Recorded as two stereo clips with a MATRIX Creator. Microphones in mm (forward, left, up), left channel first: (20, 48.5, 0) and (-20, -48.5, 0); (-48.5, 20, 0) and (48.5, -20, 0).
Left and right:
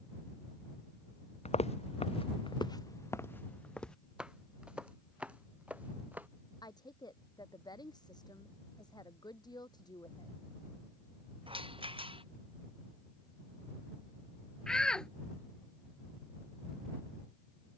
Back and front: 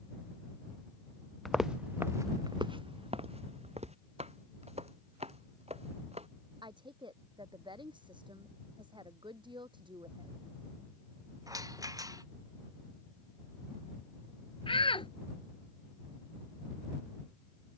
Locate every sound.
1.4 s footsteps: 70° left; by 4.0 s 15° right
4.2 s footsteps: 30° right; by 6.3 s 40° right
6.6 s a woman speaking: 20° left
11.5 s a rattle: 80° right
14.7 s a shout: 150° left